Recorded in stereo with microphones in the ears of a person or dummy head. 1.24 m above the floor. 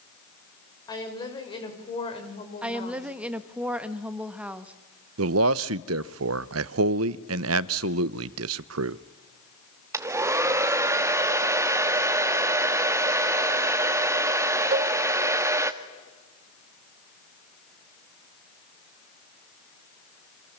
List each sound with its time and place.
0.9 s a woman speaking: 20° left (ahead or behind), 6 m; by 3.1 s 40° left (ahead or behind), 5.5 m
2.6 s a woman speaking: 10° right (ahead or behind), 1.6 m
5.2 s a man speaking: 75° right (ahead or behind), 0.8 m
9.9 s a hair dryer: 15° right (ahead or behind), 1.1 m
14.7 s a cowbell: 35° right (ahead or behind), 0.7 m